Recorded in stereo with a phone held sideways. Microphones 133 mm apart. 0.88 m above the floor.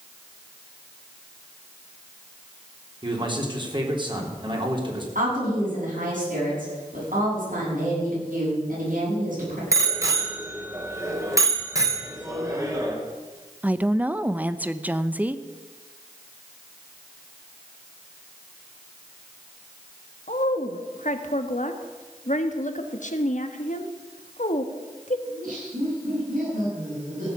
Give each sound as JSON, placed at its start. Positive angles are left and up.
{"t": 3.0, "sound": "a man speaking", "side_deg": -35, "distance_m": 3.0}
{"t": 5.2, "sound": "a woman speaking", "side_deg": -85, "distance_m": 8.5}
{"t": 9.7, "sound": "a bicycle bell", "side_deg": -25, "distance_m": 2.5}
{"t": 13.6, "sound": "a woman speaking", "side_deg": -10, "distance_m": 0.5}
{"t": 20.3, "sound": "a woman speaking", "side_deg": 65, "distance_m": 1.4}
{"t": 25.3, "sound": "laughter", "side_deg": -75, "distance_m": 7.5}